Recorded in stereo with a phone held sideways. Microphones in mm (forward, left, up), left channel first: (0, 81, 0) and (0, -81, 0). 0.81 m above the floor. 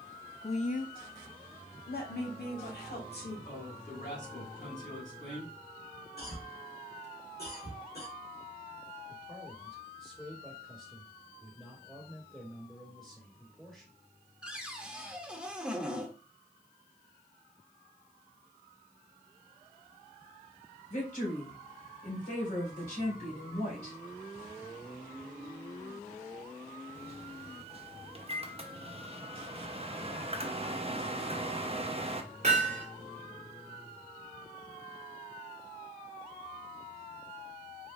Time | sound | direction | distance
0.4 | a woman speaking | 40° left (ahead or behind) | 0.5 m
3.5 | a man speaking | 50° left (ahead or behind) | 3.5 m
6.2 | a cough | 70° left (ahead or behind) | 2 m
9.1 | a man speaking | centre (ahead or behind) | 3 m
14.4 | a cupboard door | 5° right (ahead or behind) | 0.9 m
20.9 | a woman speaking | 60° left (ahead or behind) | 3 m
26.9 | a microwave | 40° right (ahead or behind) | 0.7 m
32.4 | hammering | 45° right (ahead or behind) | 2.0 m